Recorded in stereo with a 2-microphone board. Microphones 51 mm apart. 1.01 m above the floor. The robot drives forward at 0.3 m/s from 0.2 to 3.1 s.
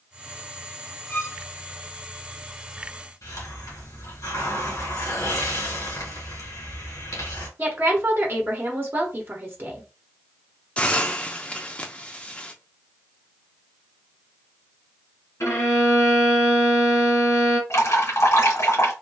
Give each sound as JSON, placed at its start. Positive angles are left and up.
{"t": 1.1, "sound": "a violin", "side_deg": 60, "distance_m": 1.3}
{"t": 3.2, "sound": "a hiss", "side_deg": 80, "distance_m": 1.9}
{"t": 7.6, "sound": "a woman speaking", "side_deg": -40, "distance_m": 1.0}
{"t": 10.8, "sound": "a hiss", "side_deg": 20, "distance_m": 0.5}
{"t": 15.4, "sound": "a violin", "side_deg": 65, "distance_m": 1.7}
{"t": 17.7, "sound": "dripping", "side_deg": 60, "distance_m": 1.7}